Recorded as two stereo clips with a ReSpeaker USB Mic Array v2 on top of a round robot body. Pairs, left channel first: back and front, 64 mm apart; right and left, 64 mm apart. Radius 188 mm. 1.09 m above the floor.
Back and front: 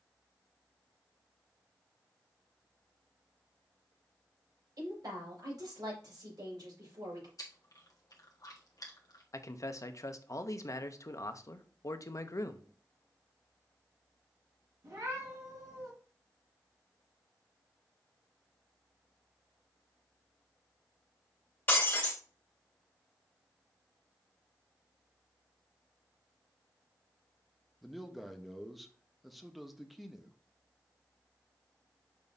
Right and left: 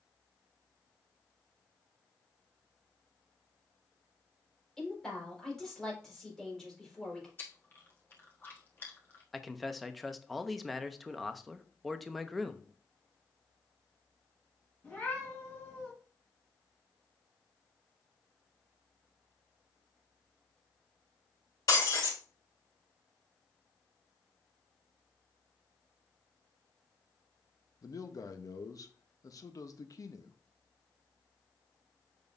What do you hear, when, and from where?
4.8 s a woman speaking: 10° right, 4.5 m
7.4 s chewing: 145° right, 1.3 m
9.3 s a man speaking: straight behind, 1.0 m
14.8 s a cat meowing: 25° right, 3 m
21.7 s breaking glass: 115° right, 2.5 m
27.8 s a man speaking: 90° right, 1.1 m